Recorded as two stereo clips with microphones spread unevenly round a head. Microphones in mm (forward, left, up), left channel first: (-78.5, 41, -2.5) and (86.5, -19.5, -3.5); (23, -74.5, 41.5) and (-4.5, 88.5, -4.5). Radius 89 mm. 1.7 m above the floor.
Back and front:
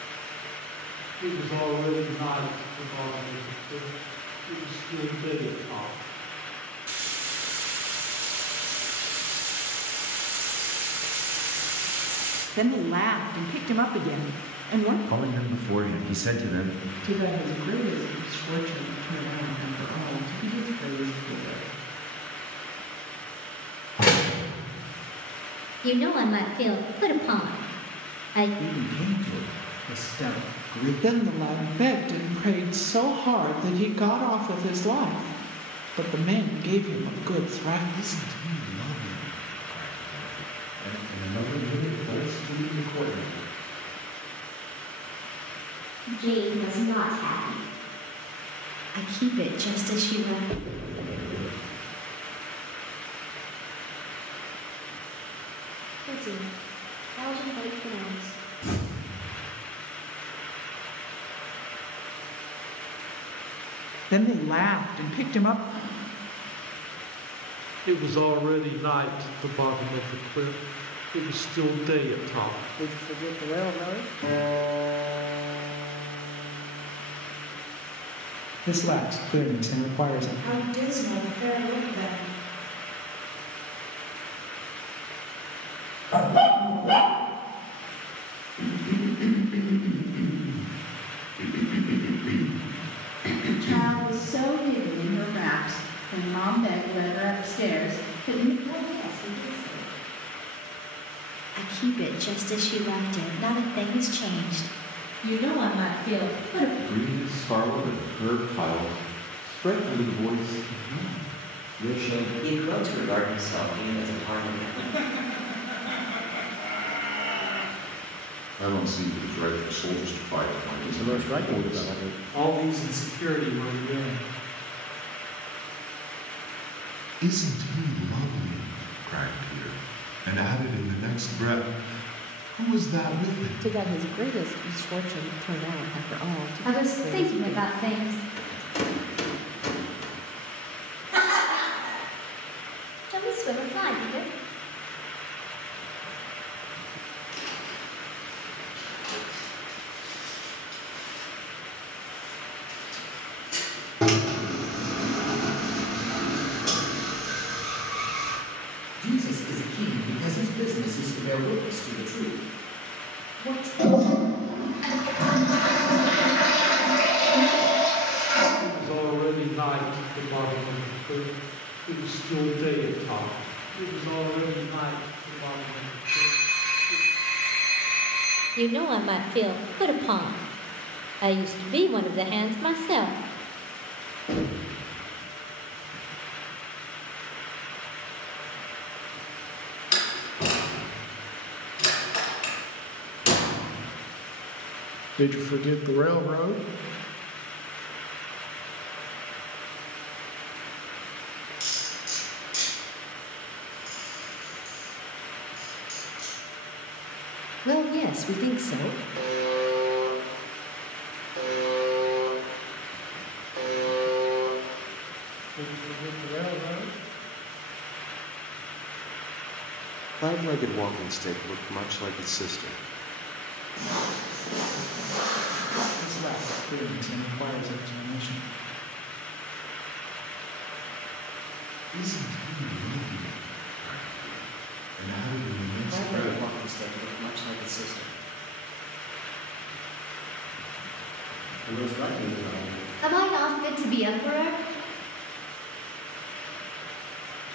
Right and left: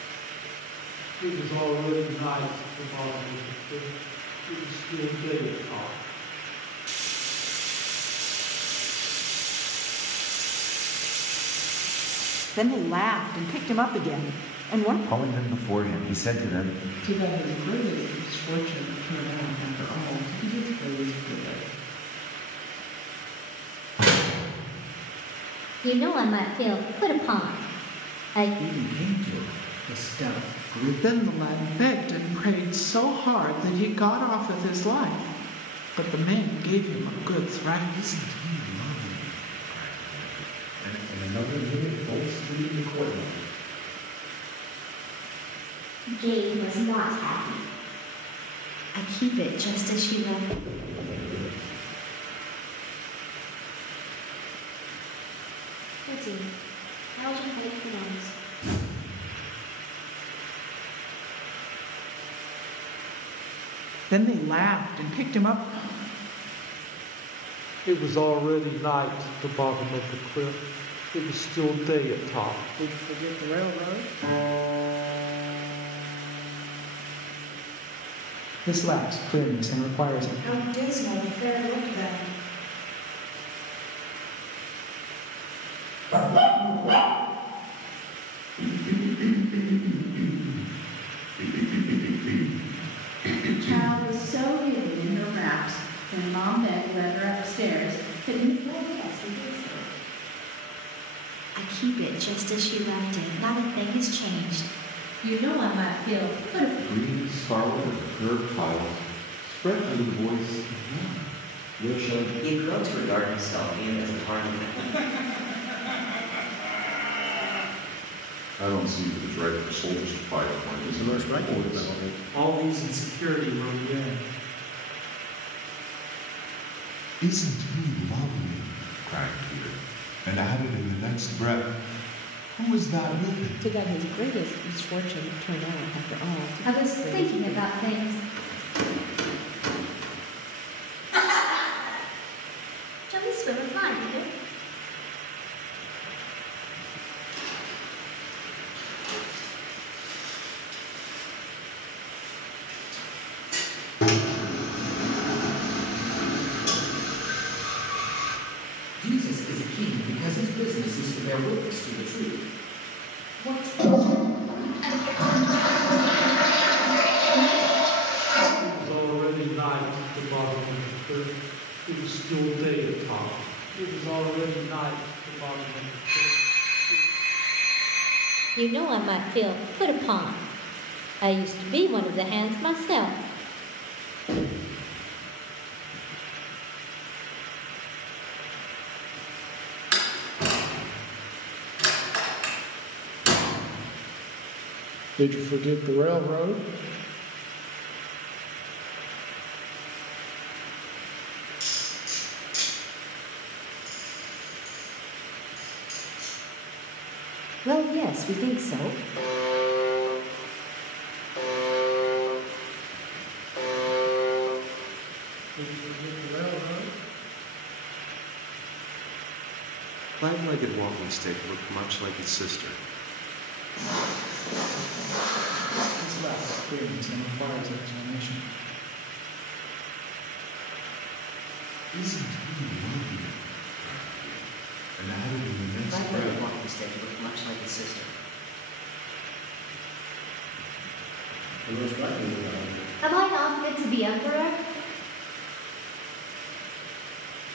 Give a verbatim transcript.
It was already night about it, but it was still daytime. Then they laughed and picked him up again, and one calling him before him, he said to them, "To that is the greatest misfortune to turn around after all, to be his praise for it." You know I might feel put upon. I even came to him, Estelle. Then the lad begged and prayed so hard that he got off with his life. But the man gave him a good thrash. Listen to me, lovely, cried Mary. And in another minute, both stood in the courtyard. Jane was not happy. I keep it just as she left it. Fitzy, Belgian white fans. Then they laughed and picked him up. It was already night at the bottom of the cliff. It was still day at top. Did you forget the railroad? This lacks clearness and requires a... How dismal the fair looked then. The child was so hidden in her wraps when Mom Beck led her upstairs that... Well, yes, we did say that. I keep it just as she left it. Not a thing has changed. You know I might feel put up. Green and scarlet of curved tiles spread under the voice of love. Rochelle. You grow to regard himself even as a target. I don't see that it's right for soldiers to fight when it is the most rightful development. All these insecurity where we win. Isn't he lovely? Cried Peter, and added in the next breath, who was that with him? To that his greatest misfortune turned out, after all, to I was thinking him. About things. Shall we swim or fly, Peter? Jesus is a king because his business is to bear witness to the truth. What truth? It was already night at the bottom of the cliff. It was still day at top. It was already night at the bottom of the cliff. You know I might feel put upon. I used to be one of the hands myself. Did you forget the railroad? Well, yes, we think so. Did you forget the railroad? Five-legged walking stick looked much like its sister. This lacks clearness and requires explanation. Isn't he lovely? Cried Peter, and added in the next breath. Five-legged walking stick looked much like its sister. The most rightful development. Have I not fit to be emperor?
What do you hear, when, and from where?
1.2 s a man speaking: 120° right, 3.5 m
6.9 s frying: 55° left, 0.7 m
12.6 s a woman speaking: straight ahead, 0.6 m
15.1 s a man speaking: 5° right, 0.9 m
17.0 s a woman speaking: 45° right, 2.5 m
24.0 s a door slam: 125° left, 1.8 m
25.8 s a woman speaking: 155° right, 0.9 m
28.6 s a man speaking: 140° left, 0.8 m
31.0 s a woman speaking: 80° right, 0.8 m
37.9 s a man speaking: 95° left, 1.0 m
41.1 s a man speaking: straight behind, 3 m
46.1 s a woman speaking: 175° left, 2 m
48.9 s a woman speaking: 65° right, 1.0 m
50.5 s a splash: 30° left, 0.7 m
56.1 s a woman speaking: 100° right, 1.0 m
58.6 s an explosion: 150° left, 3.5 m
64.1 s a woman speaking: 130° left, 0.6 m
65.7 s a gasp: 145° left, 3 m
67.9 s a man speaking: 10° right, 0.7 m
72.8 s a man speaking: 85° left, 0.5 m
74.2 s a guitar: 165° left, 2.5 m
78.7 s a man speaking: 145° right, 1.0 m
80.4 s a woman speaking: 55° right, 2 m
86.1 s a dog barking: 150° left, 3 m
88.6 s a cough: 125° left, 1.3 m
93.5 s a woman speaking: 130° left, 1.2 m
98.6 s a woman speaking: 165° right, 4 m
101.5 s a woman speaking: 115° left, 1.0 m
105.2 s a woman speaking: 110° left, 2.5 m
106.8 s a man speaking: 130° right, 1.1 m
110.7 s a man speaking: 155° right, 1.8 m
112.4 s a man speaking: 130° right, 3.5 m
114.7 s laughter: 135° right, 3 m
118.6 s a man speaking: straight behind, 2.5 m
121.0 s a man speaking: 100° right, 0.7 m
122.3 s a man speaking: 130° left, 1.6 m
127.2 s a man speaking: 30° right, 1.4 m
133.6 s a woman speaking: 90° right, 0.7 m
136.7 s a woman speaking: 110° right, 1.1 m
138.4 s a rattle: 105° left, 1.1 m
141.1 s laughter: 100° right, 3 m
143.1 s a woman speaking: 100° left, 1.4 m
147.3 s footsteps: 160° left, 2 m; by 153.9 s 165° left, 5 m
154.0 s a drill: 110° right, 1.8 m
159.0 s a man speaking: 145° right, 2.5 m
163.8 s a toilet flushing: 150° right, 2 m
168.6 s a man speaking: 130° left, 2 m
173.8 s a man speaking: 170° right, 1.6 m
176.1 s a phone ringing: 165° left, 3 m
178.6 s a woman speaking: 40° left, 0.6 m
184.3 s knocking: 150° right, 3 m
189.9 s a door slam: 115° left, 3 m
195.2 s a man speaking: 160° left, 0.7 m
201.6 s cutlery clinking: 150° right, 3.5 m
207.7 s a woman speaking: 175° right, 0.7 m
209.2 s a buzzer: 60° right, 2.5 m
215.6 s a man speaking: 100° left, 1.3 m
220.2 s a man speaking: 95° left, 0.7 m
223.8 s footsteps: 145° right, 4 m; by 226.6 s 110° right, 2 m
226.0 s a man speaking: 150° left, 1.4 m
231.9 s a man speaking: 50° right, 1.6 m
235.9 s a man speaking: 80° right, 1.6 m
241.7 s a man speaking: 155° left, 3 m
243.0 s a woman speaking: 155° right, 1.6 m